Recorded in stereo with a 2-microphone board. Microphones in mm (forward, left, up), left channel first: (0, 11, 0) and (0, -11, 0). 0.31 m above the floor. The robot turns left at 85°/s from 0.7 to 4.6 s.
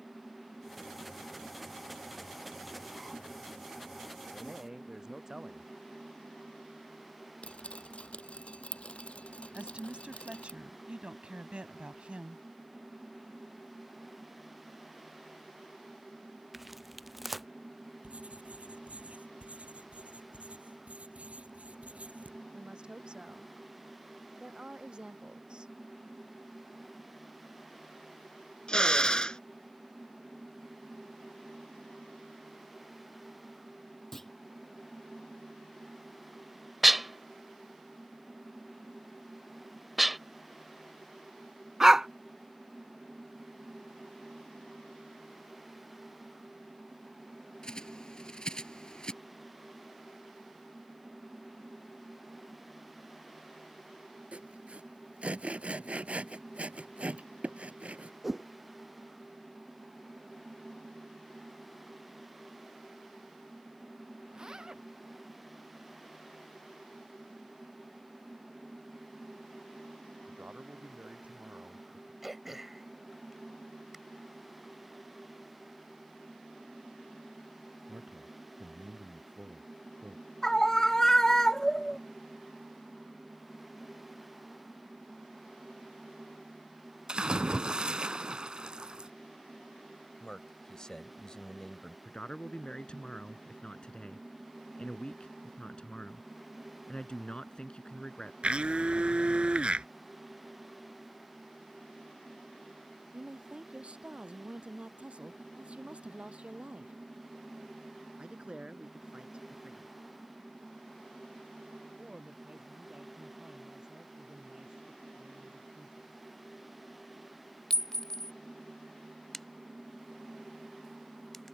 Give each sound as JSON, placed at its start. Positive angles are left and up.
{"t": 4.3, "sound": "a man speaking", "side_deg": -50}
{"t": 7.4, "sound": "dripping", "side_deg": 65}
{"t": 9.6, "sound": "a woman speaking", "side_deg": -55}
{"t": 16.5, "sound": "footsteps", "side_deg": -5}
{"t": 18.0, "sound": "writing", "side_deg": -80}
{"t": 22.6, "sound": "a woman speaking", "side_deg": -45}
{"t": 28.7, "sound": "a drill", "side_deg": 35}
{"t": 34.1, "sound": "a clunk", "side_deg": 15}
{"t": 36.8, "sound": "dishes clattering", "side_deg": -5}
{"t": 41.8, "sound": "a dog barking", "side_deg": -20}
{"t": 47.6, "sound": "a bird", "side_deg": 35}
{"t": 54.3, "sound": "sawing", "side_deg": -80}
{"t": 58.2, "sound": "a whoosh", "side_deg": -10}
{"t": 64.3, "sound": "a zipper", "side_deg": -35}
{"t": 70.3, "sound": "a man speaking", "side_deg": -85}
{"t": 72.2, "sound": "throat clearing", "side_deg": -10}
{"t": 77.9, "sound": "a man speaking", "side_deg": -70}
{"t": 80.4, "sound": "a scream", "side_deg": 20}
{"t": 87.1, "sound": "a splash", "side_deg": -45}
{"t": 90.2, "sound": "a man speaking", "side_deg": 35}
{"t": 92.0, "sound": "a man speaking", "side_deg": 45}
{"t": 98.4, "sound": "a blender", "side_deg": -55}
{"t": 103.1, "sound": "a man speaking", "side_deg": -60}
{"t": 108.2, "sound": "a man speaking", "side_deg": -45}
{"t": 112.0, "sound": "a woman speaking", "side_deg": -35}
{"t": 117.7, "sound": "a clink", "side_deg": 30}
{"t": 119.3, "sound": "a crack", "side_deg": 10}